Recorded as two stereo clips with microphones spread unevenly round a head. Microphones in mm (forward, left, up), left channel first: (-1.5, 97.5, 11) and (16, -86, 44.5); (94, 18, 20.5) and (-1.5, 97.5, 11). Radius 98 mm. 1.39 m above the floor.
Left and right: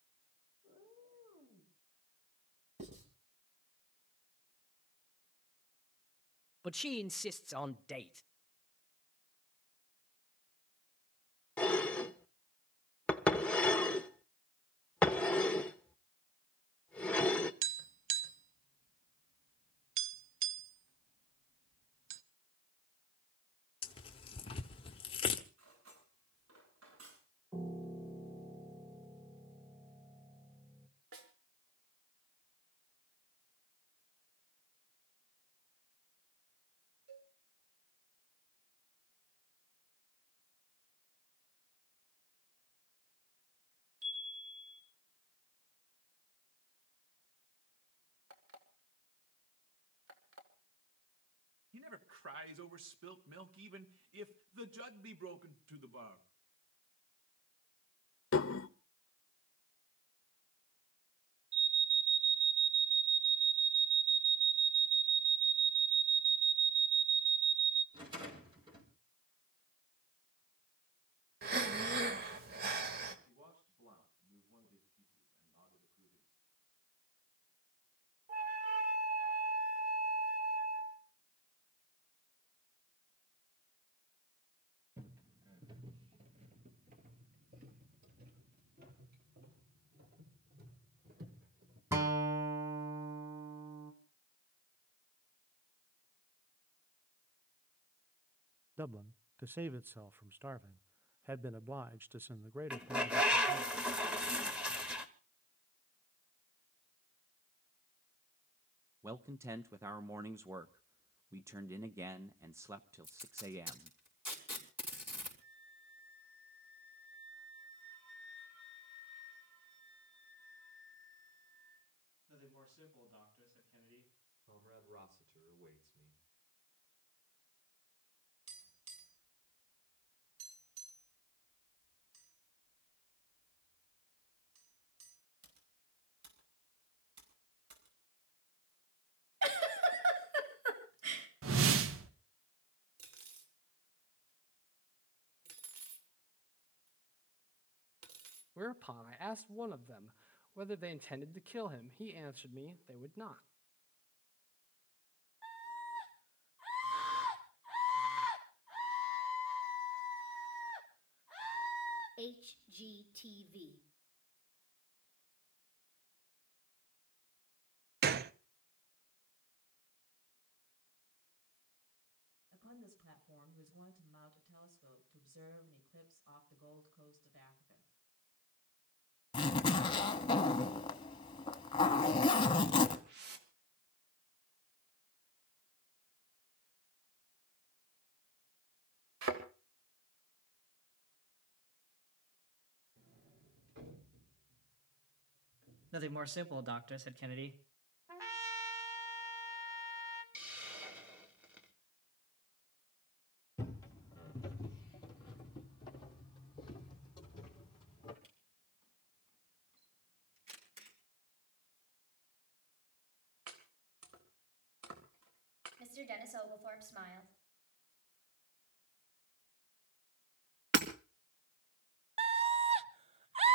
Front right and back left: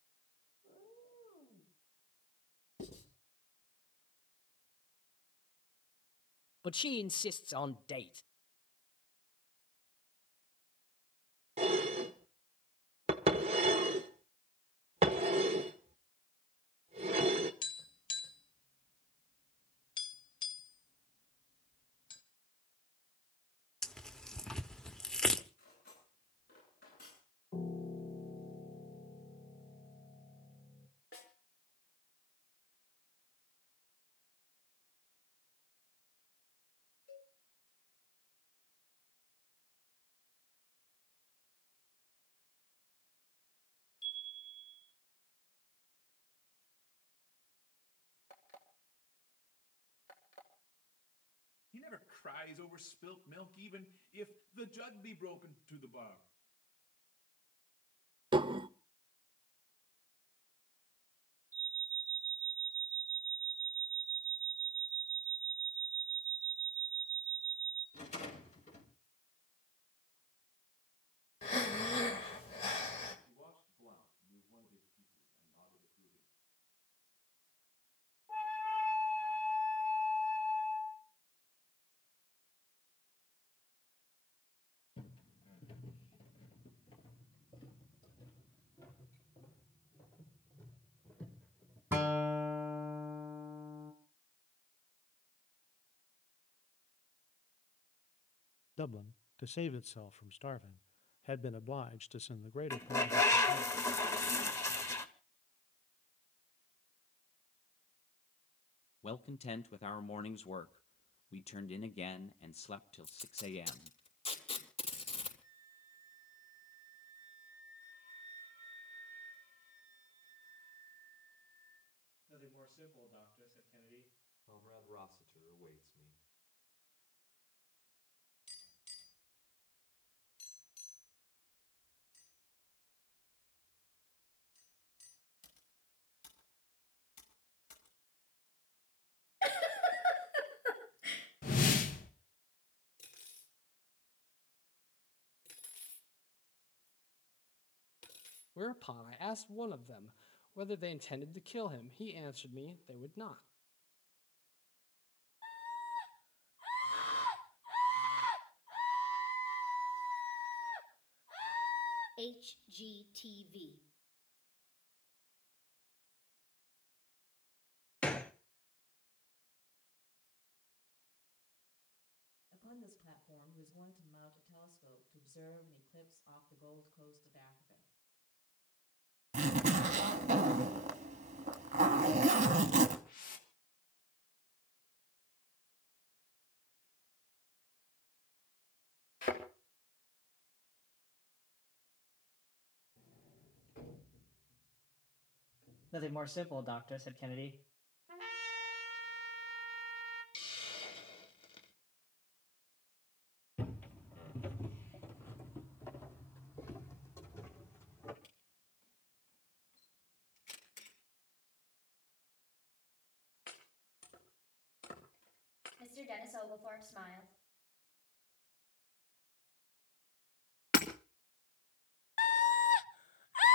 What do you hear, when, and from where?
0.6 s a cat meowing: 25° right, 7.5 m
2.8 s writing: 30° right, 9.5 m
6.6 s a man speaking: straight ahead, 0.5 m
11.6 s dishes clattering: 175° right, 0.7 m
17.6 s tapping: 100° right, 0.6 m
23.8 s tearing paper: 35° left, 1.2 m
25.6 s cutlery clinking: 70° right, 9 m
27.5 s a piano: 10° right, 1.7 m
31.1 s a snare drum: 75° right, 4 m
37.1 s a cowbell: 55° right, 7.5 m
44.0 s a chime: 105° right, 6 m
48.3 s an alarm clock: 90° right, 2.5 m
51.7 s a man speaking: 65° right, 2 m
58.3 s dishes clattering: 95° left, 0.8 m
61.5 s an alarm: 145° right, 1.5 m
67.9 s a rattle: 20° right, 6 m
71.4 s breathing: 80° right, 1.7 m
73.2 s a man speaking: 40° right, 9 m
78.3 s a flute: 120° right, 3 m
85.0 s footsteps: 20° right, 2 m; by 91.8 s 125° right, 4 m
91.9 s a guitar: 145° right, 1.6 m
98.8 s a man speaking: 5° right, 0.5 m
102.7 s a bird: 30° right, 1.2 m
109.0 s a man speaking: 15° right, 0.7 m
113.0 s tape being pulled: 5° right, 6.5 m
115.4 s a flute: 95° right, 7.5 m
122.3 s a man speaking: 90° right, 9 m
124.5 s a man speaking: 50° right, 5 m
128.5 s tapping: 100° right, 8 m
135.4 s typing on a keyboard: 55° right, 5.5 m
139.4 s a giggle: 90° right, 2.5 m
141.4 s a whoosh: 70° right, 0.9 m
143.0 s cutlery clinking: 85° right, 3 m
148.6 s a man speaking: straight ahead, 0.9 m
155.4 s a scream: 5° left, 2.5 m
162.2 s a woman speaking: 5° right, 3.5 m
168.0 s a gunshot: 125° right, 0.6 m
172.5 s a woman speaking: 60° right, 7 m
179.3 s a zipper: 165° left, 1.0 m
183.1 s a whoosh: 50° right, 2 m
189.2 s a thud: 80° right, 3 m
193.0 s a sliding door: 50° right, 4 m
195.9 s a man speaking: 115° right, 1.3 m
198.1 s a trumpet: 160° right, 1.4 m
200.3 s a hiss: 10° right, 1.4 m
203.6 s footsteps: 15° left, 1.5 m; by 208.1 s 25° left, 3.5 m
208.2 s a camera shutter: 25° right, 7 m
213.5 s chopping: 80° right, 3.5 m
215.8 s a woman speaking: 130° right, 4.5 m
220.7 s hammering: 55° right, 2.5 m
222.2 s a scream: 25° right, 0.8 m